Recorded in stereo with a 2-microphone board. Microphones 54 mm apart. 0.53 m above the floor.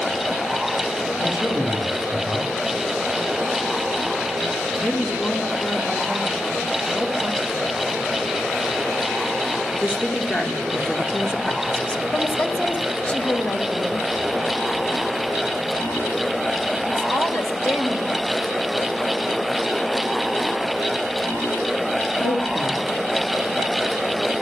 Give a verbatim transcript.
This done before the teams of practices. When Spencer's she really liked it. It's all this din.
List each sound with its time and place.
1.2 s a man speaking: 50° left (ahead or behind), 4 m
4.8 s a woman speaking: 10° left (ahead or behind), 1.4 m
9.7 s a woman speaking: 20° left (ahead or behind), 1.3 m
12.1 s a woman speaking: 30° left (ahead or behind), 1.9 m
16.9 s a woman speaking: 40° left (ahead or behind), 3 m
22.2 s a woman speaking: 65° left (ahead or behind), 9.5 m